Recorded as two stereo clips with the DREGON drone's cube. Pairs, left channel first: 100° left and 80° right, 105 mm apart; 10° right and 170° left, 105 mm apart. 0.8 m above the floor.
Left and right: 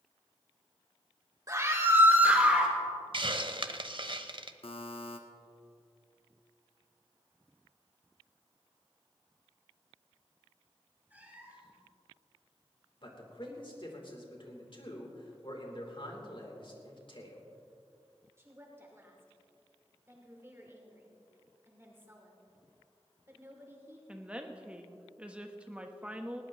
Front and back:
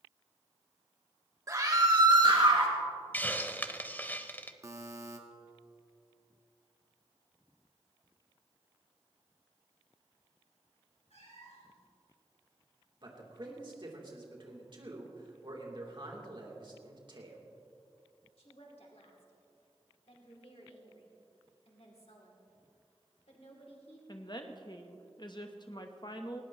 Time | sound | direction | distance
1.5 | a scream | 135° right | 2.5 m
3.1 | a hiss | 80° right | 0.7 m
4.6 | a buzzer | 115° left | 1.3 m
11.1 | a cat meowing | 5° right | 4 m
13.0 | a man speaking | 130° left | 3 m
18.4 | a woman speaking | 15° right | 2.5 m
24.1 | a woman speaking | 5° right | 0.9 m